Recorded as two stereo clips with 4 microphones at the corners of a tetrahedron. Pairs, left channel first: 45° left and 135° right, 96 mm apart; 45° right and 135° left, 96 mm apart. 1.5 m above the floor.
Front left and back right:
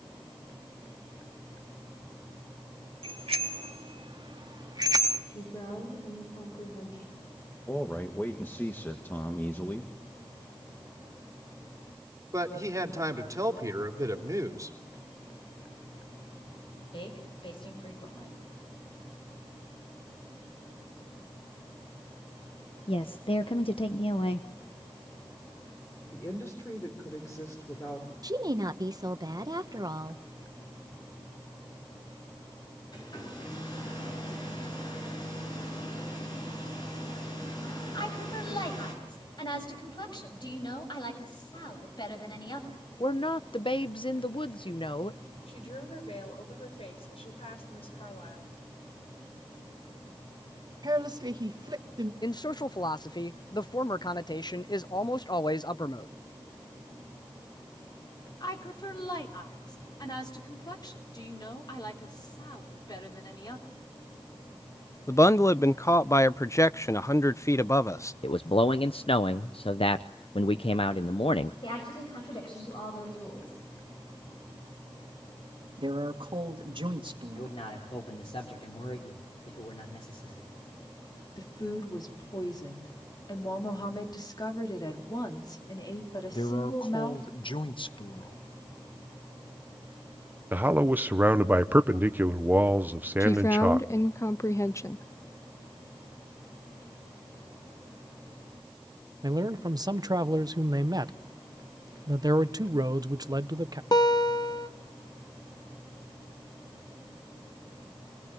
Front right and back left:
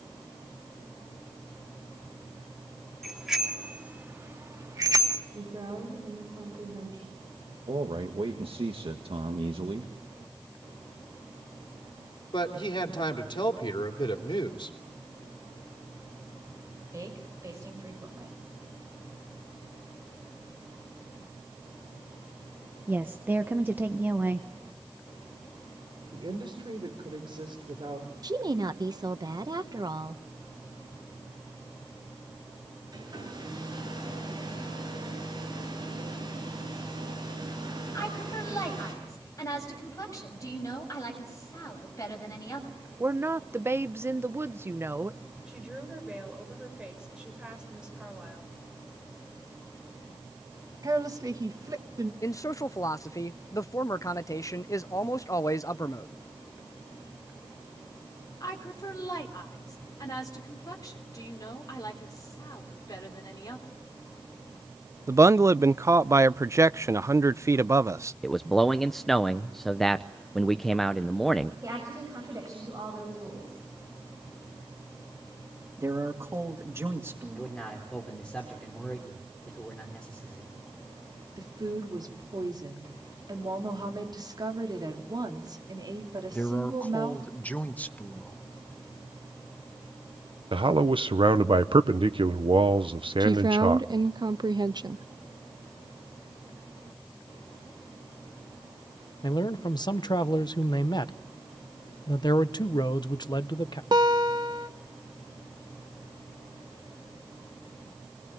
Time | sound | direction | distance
3.0 | a bicycle bell | 135° right | 2.5 m
5.3 | a woman speaking | 85° left | 6.5 m
7.7 | a man speaking | 115° left | 1.7 m
12.3 | a man speaking | 80° right | 3 m
16.9 | a woman speaking | 75° left | 8 m
22.9 | a woman speaking | 65° left | 1.1 m
26.1 | a woman speaking | 105° left | 4 m
28.2 | a woman speaking | straight behind | 1.6 m
32.9 | a hair dryer | 90° left | 9 m
37.9 | a woman speaking | 10° left | 7.5 m
43.0 | a woman speaking | 70° left | 0.9 m
45.5 | a woman speaking | 55° left | 7.5 m
50.8 | a woman speaking | 175° right | 2 m
52.2 | a man speaking | 5° left | 0.8 m
58.4 | a woman speaking | 5° left | 4 m
65.1 | a man speaking | 85° left | 0.5 m
68.2 | a man speaking | 40° left | 0.7 m
71.6 | a woman speaking | 75° left | 7 m
75.8 | a man speaking | 165° right | 2 m
77.3 | a man speaking | 35° left | 3.5 m
81.4 | a woman speaking | 90° left | 3.5 m
86.3 | a man speaking | 25° left | 1.1 m
90.5 | a man speaking | 155° left | 1.2 m
93.2 | a woman speaking | 105° left | 0.6 m
99.2 | a man speaking | 90° right | 1.0 m
103.9 | a guitar | 90° left | 1.4 m